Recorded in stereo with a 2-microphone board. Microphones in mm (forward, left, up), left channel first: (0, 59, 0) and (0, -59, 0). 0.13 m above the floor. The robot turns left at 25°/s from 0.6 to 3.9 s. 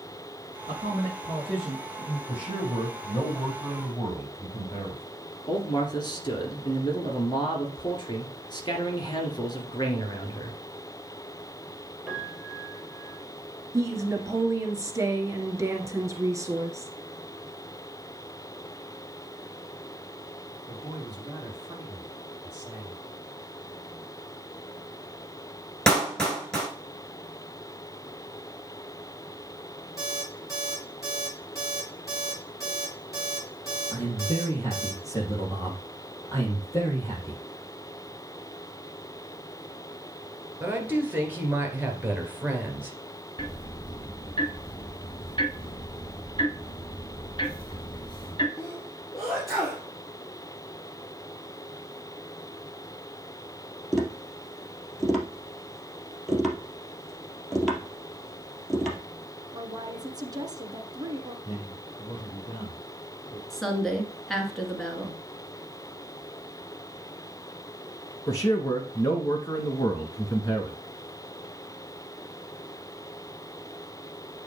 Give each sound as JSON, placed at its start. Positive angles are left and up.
{"t": 0.7, "sound": "a man speaking", "azimuth_deg": -110, "distance_m": 5.5}
{"t": 2.3, "sound": "a man speaking", "azimuth_deg": -165, "distance_m": 6.5}
{"t": 5.5, "sound": "a man speaking", "side_deg": 35, "distance_m": 2.0}
{"t": 12.1, "sound": "a piano", "side_deg": 0, "distance_m": 3.5}
{"t": 13.7, "sound": "a woman speaking", "side_deg": -25, "distance_m": 1.6}
{"t": 20.7, "sound": "a man speaking", "side_deg": 10, "distance_m": 5.5}
{"t": 25.9, "sound": "a clap", "side_deg": 5, "distance_m": 5.0}
{"t": 30.0, "sound": "an alarm clock", "side_deg": 25, "distance_m": 6.0}
{"t": 33.9, "sound": "a man speaking", "side_deg": 25, "distance_m": 3.0}
{"t": 40.6, "sound": "a woman speaking", "side_deg": -15, "distance_m": 2.5}
{"t": 43.4, "sound": "ticking", "side_deg": 40, "distance_m": 1.8}
{"t": 48.6, "sound": "a sneeze", "side_deg": 0, "distance_m": 3.0}
{"t": 53.9, "sound": "tapping", "side_deg": 0, "distance_m": 2.5}
{"t": 59.5, "sound": "a woman speaking", "side_deg": -35, "distance_m": 1.2}
{"t": 61.5, "sound": "a man speaking", "side_deg": 45, "distance_m": 3.5}
{"t": 63.5, "sound": "a woman speaking", "side_deg": 5, "distance_m": 1.9}
{"t": 68.3, "sound": "a man speaking", "side_deg": 30, "distance_m": 1.2}